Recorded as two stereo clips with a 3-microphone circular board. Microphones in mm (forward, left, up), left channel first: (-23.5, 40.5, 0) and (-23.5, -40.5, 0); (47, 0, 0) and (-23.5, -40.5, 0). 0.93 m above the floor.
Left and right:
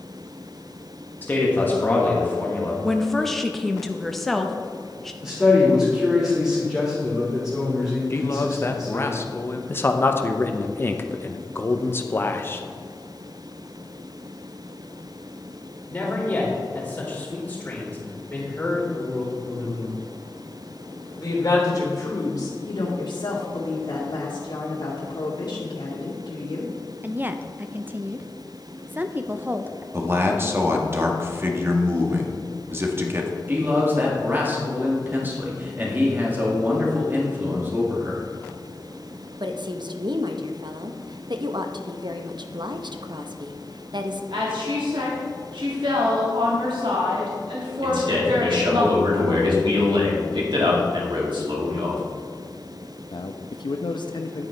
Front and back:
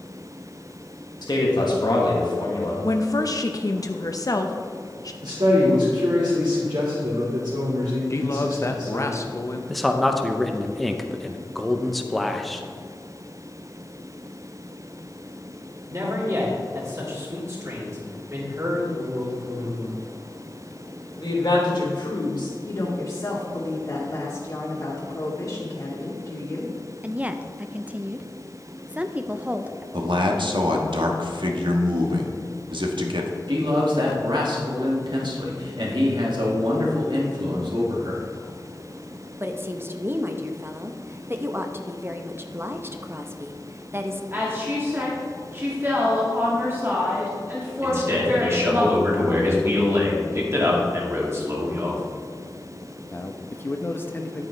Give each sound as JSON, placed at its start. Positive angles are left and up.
{"t": 1.2, "sound": "a man speaking", "azimuth_deg": 25, "distance_m": 1.5}
{"t": 2.8, "sound": "a woman speaking", "azimuth_deg": 5, "distance_m": 0.8}
{"t": 5.2, "sound": "a man speaking", "azimuth_deg": -175, "distance_m": 2.0}
{"t": 8.1, "sound": "a man speaking", "azimuth_deg": 55, "distance_m": 0.8}
{"t": 9.7, "sound": "a man speaking", "azimuth_deg": 120, "distance_m": 0.6}
{"t": 15.9, "sound": "a man speaking", "azimuth_deg": 160, "distance_m": 3.0}
{"t": 21.2, "sound": "a woman speaking", "azimuth_deg": 50, "distance_m": 3.0}
{"t": 22.6, "sound": "a woman speaking", "azimuth_deg": 65, "distance_m": 1.8}
{"t": 27.0, "sound": "a woman speaking", "azimuth_deg": -105, "distance_m": 0.5}
{"t": 29.9, "sound": "a man speaking", "azimuth_deg": -150, "distance_m": 1.3}
{"t": 33.5, "sound": "a man speaking", "azimuth_deg": -150, "distance_m": 2.0}
{"t": 39.4, "sound": "a woman speaking", "azimuth_deg": -90, "distance_m": 0.7}
{"t": 44.3, "sound": "a woman speaking", "azimuth_deg": -90, "distance_m": 1.6}
{"t": 47.8, "sound": "a man speaking", "azimuth_deg": -95, "distance_m": 2.5}
{"t": 53.1, "sound": "a man speaking", "azimuth_deg": 90, "distance_m": 0.6}